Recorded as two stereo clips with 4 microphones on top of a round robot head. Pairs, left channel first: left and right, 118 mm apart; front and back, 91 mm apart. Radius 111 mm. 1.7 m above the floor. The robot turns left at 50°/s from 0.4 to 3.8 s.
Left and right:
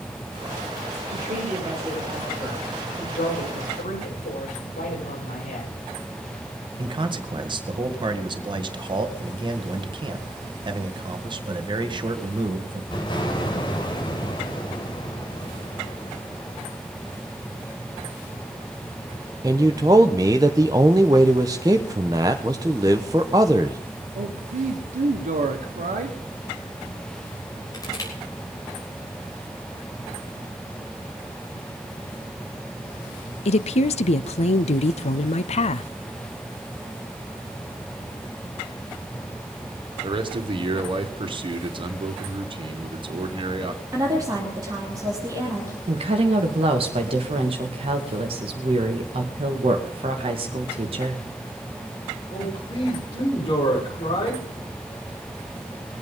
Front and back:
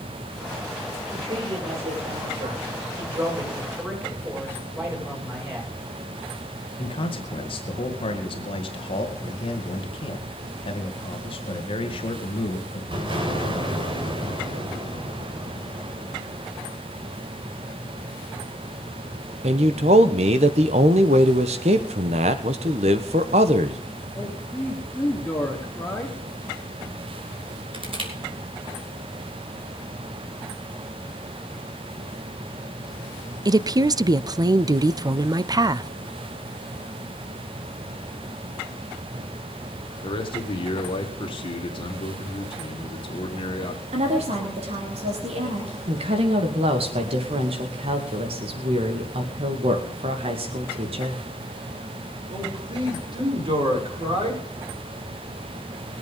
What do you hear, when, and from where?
1.1 s a man speaking: 110° right, 8.5 m; by 5.7 s 115° left, 8.5 m
6.8 s a man speaking: 40° right, 2 m
12.9 s an explosion: 155° left, 3 m
19.4 s a man speaking: 160° right, 0.9 m
24.1 s a man speaking: 75° right, 1.6 m
27.7 s crushing: 155° left, 4 m
33.5 s a woman speaking: 130° left, 0.6 m
40.0 s a man speaking: 40° right, 1.8 m
43.9 s a woman speaking: 160° right, 3.5 m
45.9 s a woman speaking: 140° right, 2 m
52.3 s a man speaking: 150° left, 7 m